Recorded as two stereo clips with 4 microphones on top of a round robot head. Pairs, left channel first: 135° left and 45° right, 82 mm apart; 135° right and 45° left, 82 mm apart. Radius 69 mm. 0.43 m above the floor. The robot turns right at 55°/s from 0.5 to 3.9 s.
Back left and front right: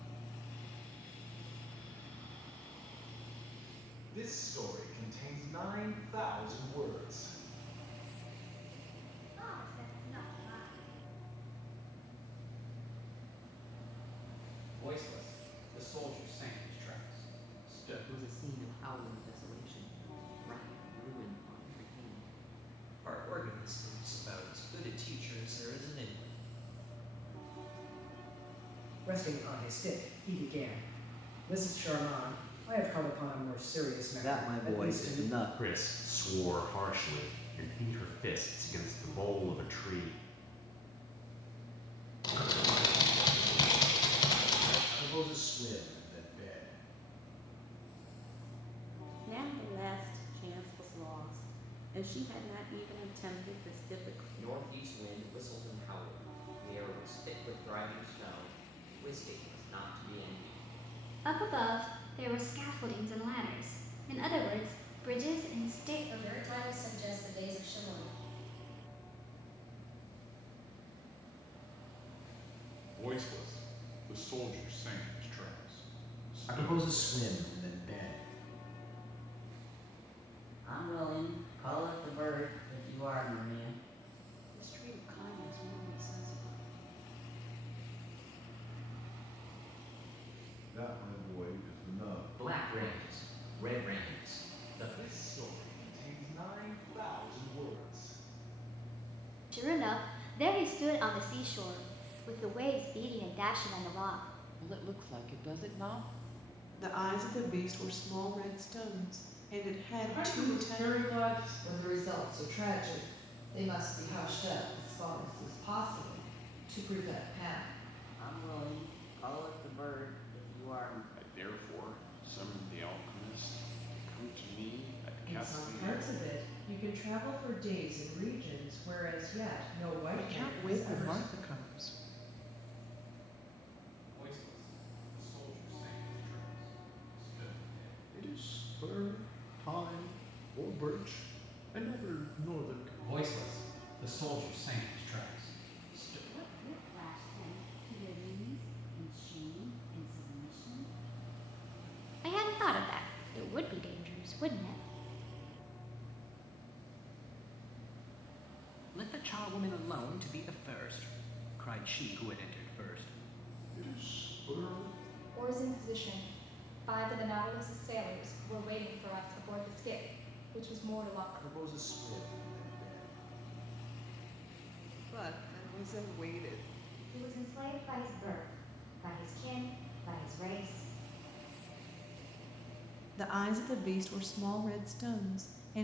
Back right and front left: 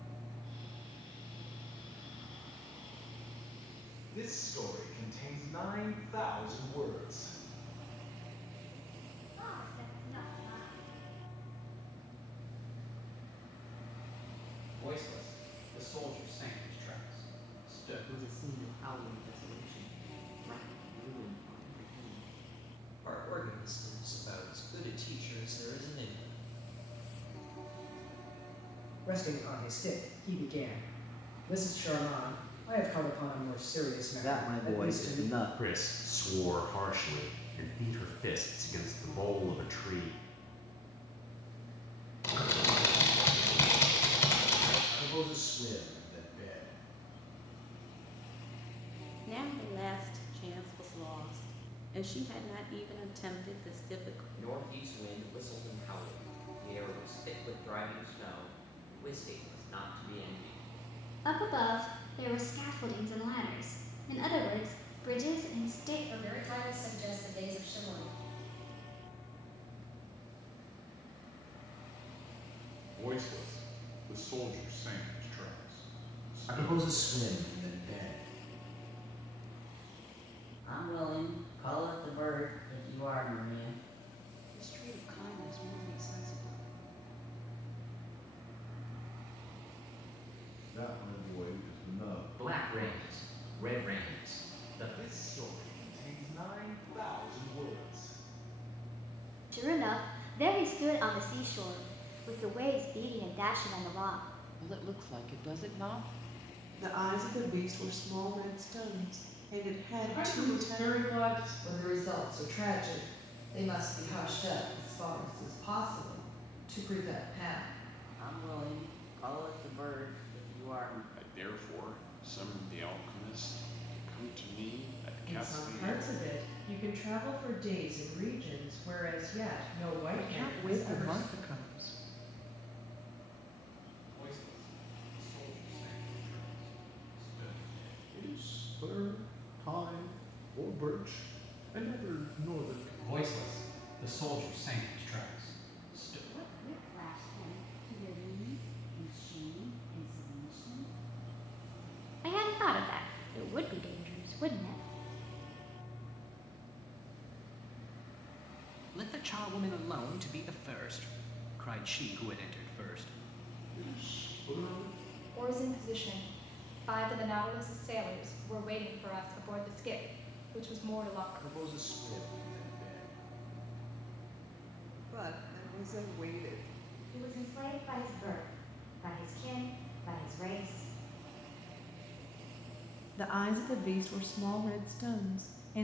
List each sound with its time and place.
4.1 s a man speaking: 85° right, 1.8 m
9.4 s a woman speaking: 120° right, 3.5 m
14.8 s a man speaking: 90° right, 3 m
18.1 s a man speaking: 25° left, 0.9 m
23.0 s a man speaking: 125° right, 1.7 m
29.1 s a man speaking: 100° right, 1.9 m
34.2 s a man speaking: 130° right, 1.0 m
35.6 s a man speaking: 170° right, 1.2 m
42.2 s typing on a keyboard: 170° left, 0.7 m
44.9 s a man speaking: 75° right, 3.5 m
49.3 s a woman speaking: 40° right, 0.8 m
54.3 s a man speaking: 80° right, 1.6 m
61.2 s a woman speaking: 115° right, 1.3 m
66.1 s a woman speaking: 10° right, 2.5 m
72.9 s a man speaking: 25° left, 1.6 m
76.5 s a man speaking: 60° left, 1.7 m
80.6 s a man speaking: 115° right, 2 m
84.5 s a woman speaking: 60° right, 1.2 m
90.7 s a man speaking: 105° right, 2.5 m
92.3 s a man speaking: straight ahead, 2.5 m
95.0 s a man speaking: 45° right, 1.7 m
99.5 s a woman speaking: 15° left, 0.9 m
104.6 s a woman speaking: 15° right, 0.7 m
106.8 s a woman speaking: 50° left, 1.3 m
110.0 s a woman speaking: 95° right, 3.5 m
111.6 s a woman speaking: 50° right, 2.5 m
118.2 s a man speaking: 95° left, 1.3 m
121.1 s a man speaking: 165° left, 0.9 m
125.3 s a woman speaking: 40° right, 2.0 m
130.2 s a woman speaking: 30° left, 0.8 m
134.1 s a man speaking: 105° right, 3.5 m
138.1 s a man speaking: 50° left, 0.9 m
143.0 s a man speaking: 60° right, 3 m
146.3 s a woman speaking: 105° right, 3 m
152.2 s a woman speaking: 25° left, 0.7 m
158.9 s a man speaking: 125° left, 0.7 m
163.7 s a man speaking: 105° right, 4 m
165.3 s a woman speaking: 35° right, 1.6 m
171.3 s a man speaking: 25° right, 1.1 m
175.1 s a woman speaking: 45° left, 0.9 m
177.1 s a woman speaking: 75° right, 2 m
183.2 s a woman speaking: 130° right, 0.7 m